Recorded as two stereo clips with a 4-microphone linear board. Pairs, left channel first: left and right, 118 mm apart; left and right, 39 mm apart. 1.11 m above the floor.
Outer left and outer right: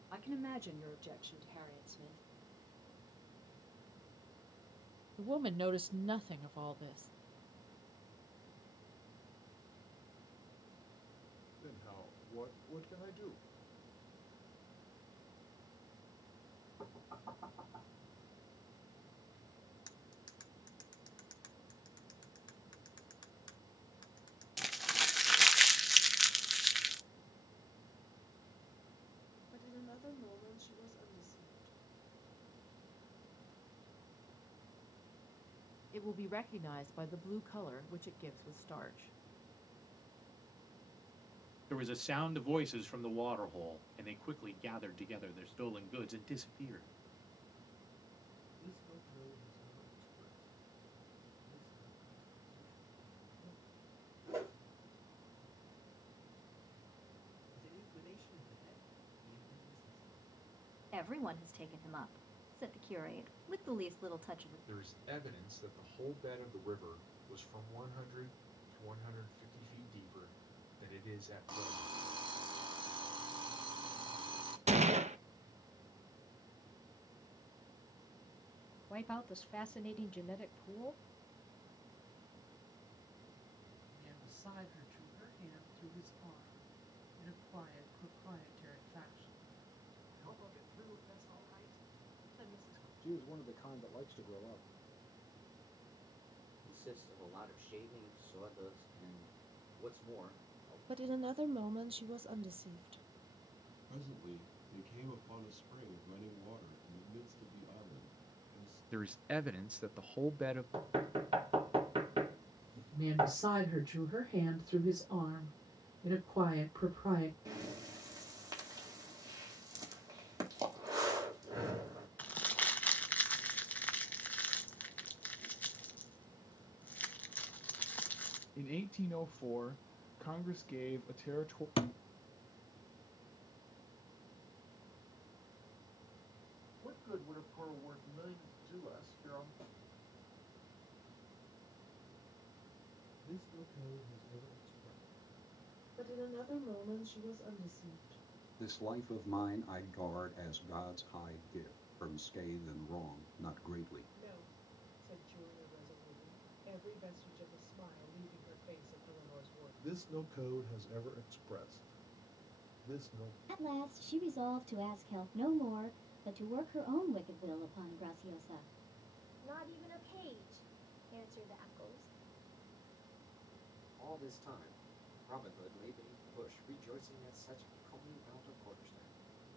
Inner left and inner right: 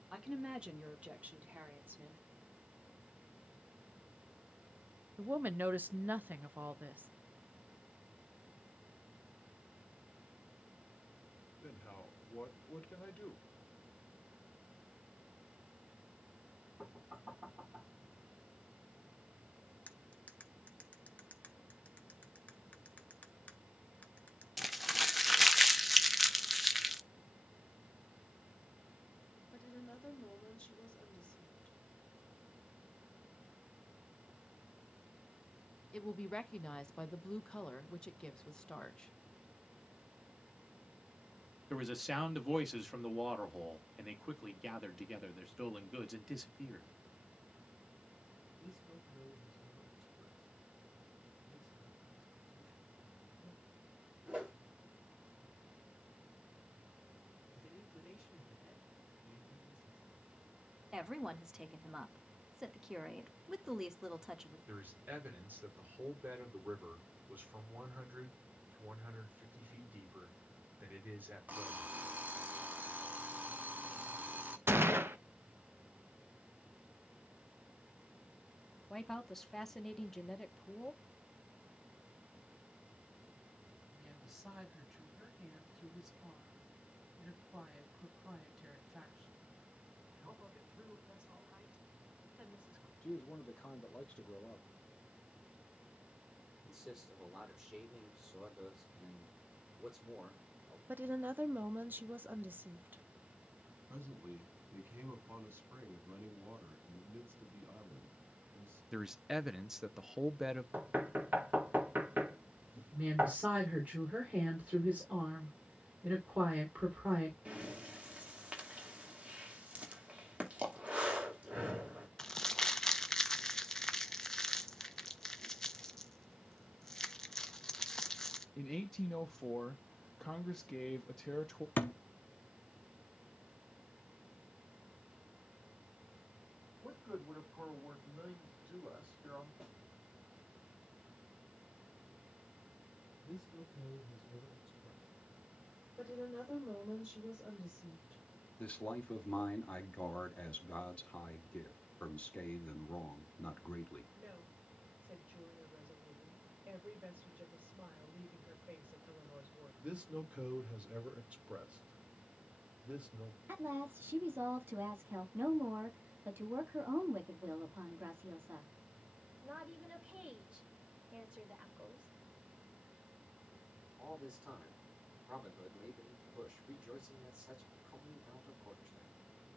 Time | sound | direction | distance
0.1 | a woman speaking | 15° right (ahead or behind) | 1.8 m
5.2 | a woman speaking | 50° right (ahead or behind) | 0.7 m
11.6 | a man speaking | 35° left (ahead or behind) | 2 m
16.8 | knocking | 35° right (ahead or behind) | 7.5 m
19.9 | cutlery clinking | 35° left (ahead or behind) | 1.1 m
24.6 | crumpling | centre (ahead or behind) | 0.7 m
29.5 | a woman speaking | 25° left (ahead or behind) | 2.5 m
35.9 | a woman speaking | 20° left (ahead or behind) | 0.9 m
41.7 | a man speaking | 5° right (ahead or behind) | 1.5 m
48.6 | a man speaking | 15° right (ahead or behind) | 6.5 m
54.3 | a whoosh | 25° right (ahead or behind) | 4.5 m
57.5 | a man speaking | 25° right (ahead or behind) | 6.5 m
60.9 | a woman speaking | 15° right (ahead or behind) | 1.8 m
64.7 | a man speaking | 50° right (ahead or behind) | 4 m
71.5 | an alarm clock | 40° right (ahead or behind) | 1.3 m
74.7 | a gunshot | 70° right (ahead or behind) | 0.8 m
78.9 | a woman speaking | 10° left (ahead or behind) | 1.1 m
83.9 | a woman speaking | 15° right (ahead or behind) | 5 m
90.1 | a woman speaking | 35° right (ahead or behind) | 3 m
93.0 | a man speaking | 25° left (ahead or behind) | 1.1 m
96.6 | a man speaking | 15° right (ahead or behind) | 3 m
100.9 | a woman speaking | 50° right (ahead or behind) | 0.9 m
103.9 | a man speaking | 70° right (ahead or behind) | 3 m
108.9 | a man speaking | 10° right (ahead or behind) | 0.6 m
110.7 | knocking | 50° right (ahead or behind) | 1.3 m
112.9 | a woman speaking | 40° right (ahead or behind) | 3 m
117.5 | breathing | 30° right (ahead or behind) | 2 m
122.2 | crumpling | 15° left (ahead or behind) | 0.8 m
128.6 | a man speaking | 10° left (ahead or behind) | 0.8 m
131.8 | a thud | 50° left (ahead or behind) | 0.9 m
136.8 | a man speaking | 35° right (ahead or behind) | 5.5 m
139.6 | a snare drum | 20° right (ahead or behind) | 6 m
143.2 | a man speaking | 10° right (ahead or behind) | 5.5 m
146.0 | a woman speaking | 20° right (ahead or behind) | 4.5 m
148.6 | a man speaking | 30° left (ahead or behind) | 2 m
154.2 | a woman speaking | 40° right (ahead or behind) | 4.5 m
159.8 | a man speaking | 30° right (ahead or behind) | 2 m
163.5 | a woman speaking | 60° right (ahead or behind) | 1.8 m
169.4 | a woman speaking | 25° right (ahead or behind) | 2.5 m
174.0 | a man speaking | 30° right (ahead or behind) | 7.5 m